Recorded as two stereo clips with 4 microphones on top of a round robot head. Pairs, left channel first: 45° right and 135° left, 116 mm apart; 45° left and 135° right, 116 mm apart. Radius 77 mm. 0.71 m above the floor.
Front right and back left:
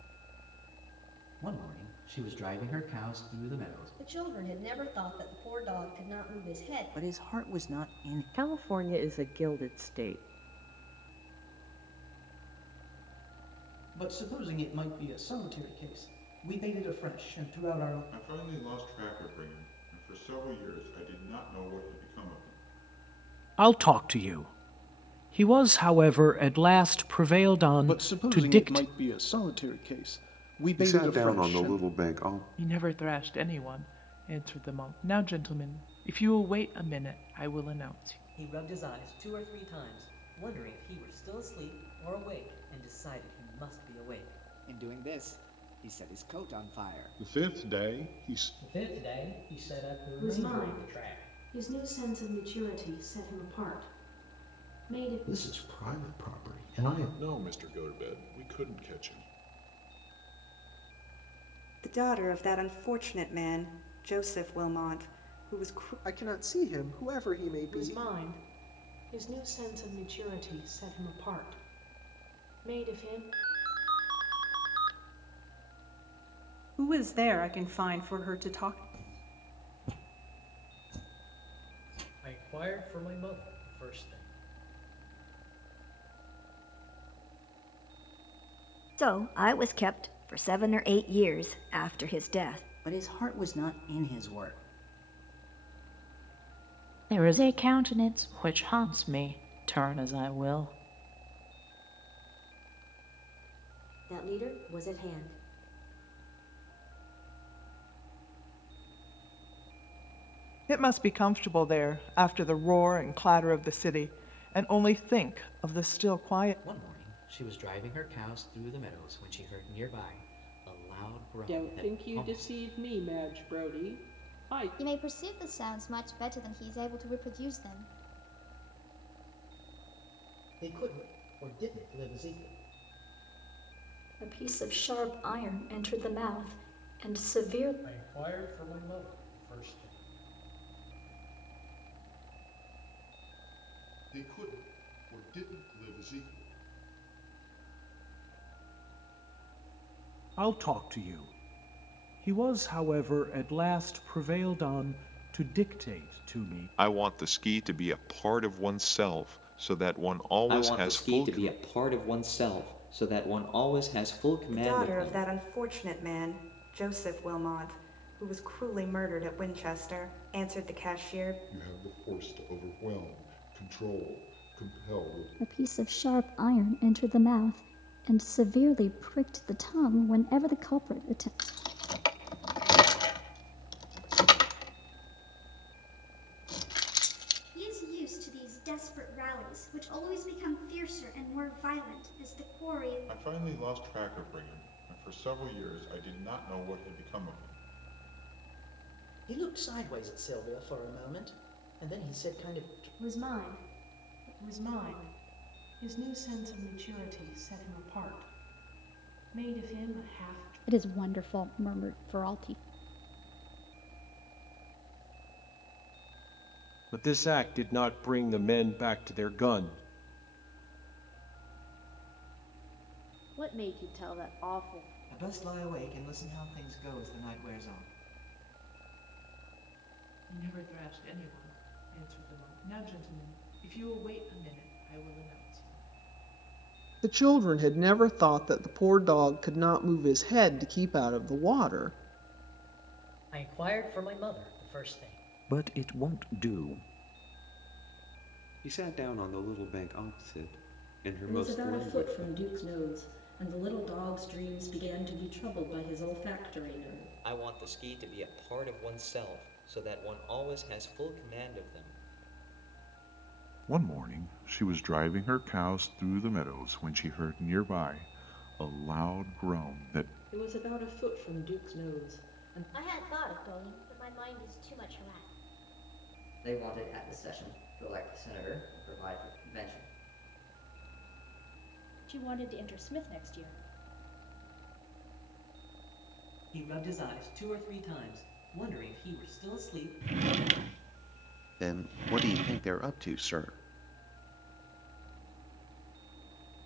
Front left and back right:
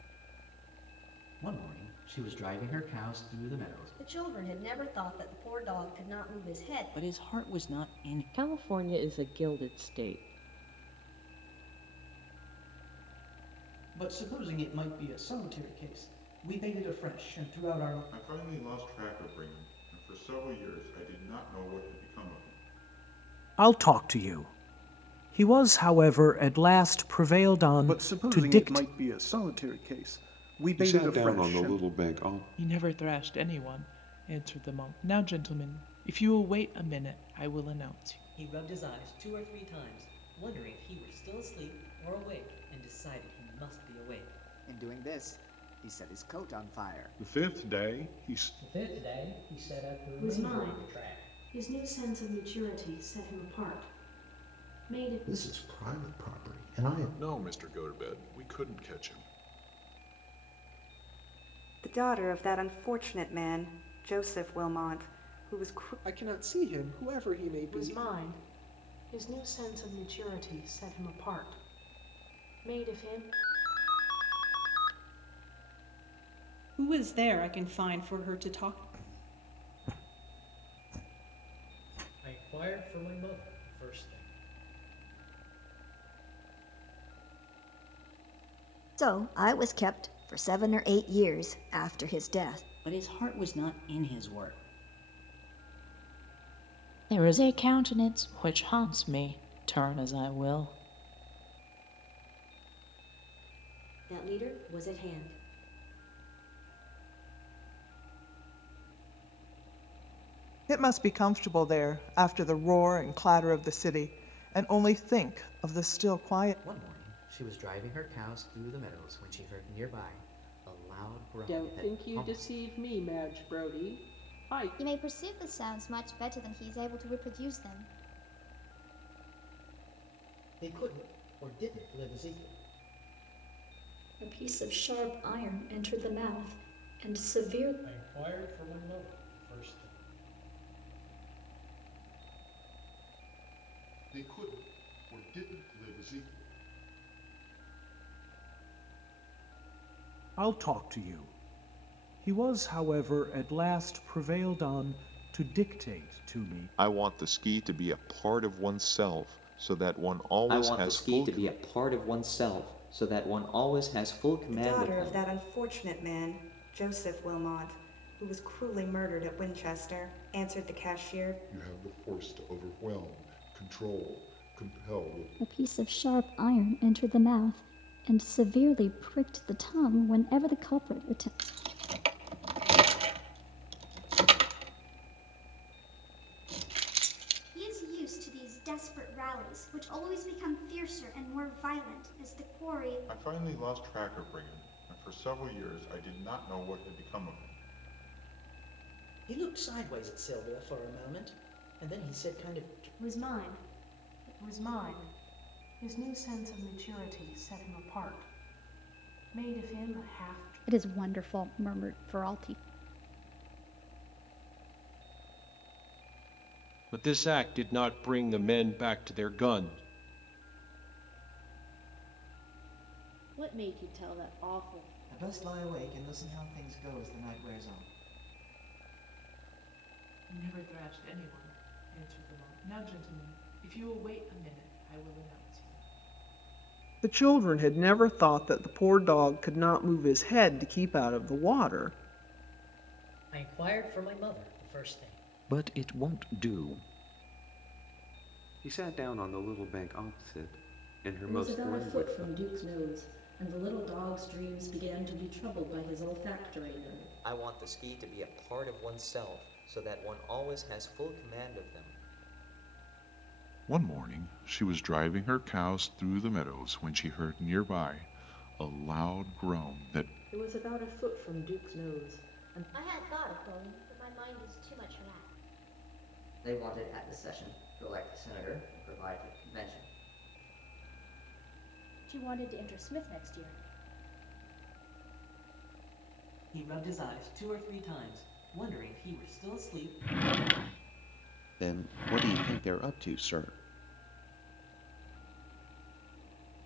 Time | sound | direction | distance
1.4 | a man speaking | 70° left | 6 m
4.0 | a woman speaking | 90° left | 5.5 m
7.0 | a man speaking | 75° left | 1.1 m
8.3 | a woman speaking | 160° right | 0.6 m
13.9 | a man speaking | straight ahead | 4 m
18.1 | a man speaking | 20° right | 9.5 m
23.6 | a man speaking | 70° left | 0.5 m
27.8 | a man speaking | 75° right | 1.1 m
30.8 | a man speaking | 160° right | 1.5 m
32.6 | a woman speaking | 30° left | 0.8 m
38.4 | a man speaking | 25° left | 4 m
44.7 | a man speaking | 100° left | 1.5 m
47.2 | a man speaking | 100° left | 1.4 m
48.6 | a man speaking | 85° right | 4.5 m
50.2 | a woman speaking | 5° left | 10 m
55.3 | a man speaking | 75° right | 2.5 m
57.2 | a man speaking | 135° left | 2 m
61.8 | a woman speaking | 35° right | 1.7 m
66.0 | a man speaking | 100° right | 1.6 m
67.7 | a woman speaking | 95° left | 4 m
73.3 | a ringtone | 95° left | 0.7 m
76.8 | a woman speaking | 155° right | 1.7 m
78.9 | a whoosh | 155° left | 1.0 m
82.2 | a man speaking | 40° left | 3 m
89.0 | a woman speaking | 20° left | 0.8 m
92.8 | a man speaking | 15° left | 1.9 m
97.1 | a woman speaking | 65° left | 1.0 m
104.1 | a woman speaking | 25° left | 2.5 m
110.7 | a woman speaking | 15° left | 0.6 m
116.6 | a man speaking | 75° right | 3 m
121.5 | a woman speaking | 95° left | 1.5 m
124.8 | a woman speaking | straight ahead | 1.7 m
130.6 | a man speaking | 80° left | 3.5 m
134.2 | a woman speaking | 120° right | 3 m
137.8 | a man speaking | 100° right | 5.5 m
144.1 | a man speaking | 35° right | 5.5 m
150.4 | a man speaking | 175° right | 0.8 m
156.8 | a man speaking | 140° right | 0.5 m
160.5 | a man speaking | 10° right | 1.4 m
164.5 | a woman speaking | 55° left | 3.5 m
171.5 | a man speaking | 45° right | 3.5 m
175.4 | a woman speaking | 5° left | 0.6 m
181.4 | keys jangling | 95° right | 0.8 m
187.6 | a woman speaking | 45° right | 6 m
193.1 | a man speaking | 95° left | 4 m
199.3 | a man speaking | 5° left | 3 m
203.0 | a woman speaking | 75° left | 4 m
204.4 | a woman speaking | 115° left | 6 m
210.7 | a woman speaking | 55° right | 0.6 m
216.9 | a man speaking | 65° right | 0.9 m
223.4 | a woman speaking | 120° right | 1.4 m
225.1 | a man speaking | 80° right | 5.5 m
230.3 | a woman speaking | 45° right | 9 m
237.0 | a woman speaking | 105° left | 0.7 m
243.3 | a man speaking | 35° left | 3 m
245.5 | a man speaking | 30° right | 0.6 m
248.6 | a man speaking | 35° right | 1.4 m
251.3 | a woman speaking | 80° right | 9.5 m
257.2 | a man speaking | 165° left | 2 m
263.7 | a man speaking | 140° left | 0.7 m
270.3 | a woman speaking | 30° right | 2 m
272.7 | a woman speaking | 85° right | 4 m
276.4 | a man speaking | 15° right | 9.5 m
282.1 | a woman speaking | 20° right | 2.5 m
286.5 | a man speaking | 25° right | 6 m
290.0 | a drawer | 120° left | 0.6 m
291.6 | a man speaking | 50° left | 0.8 m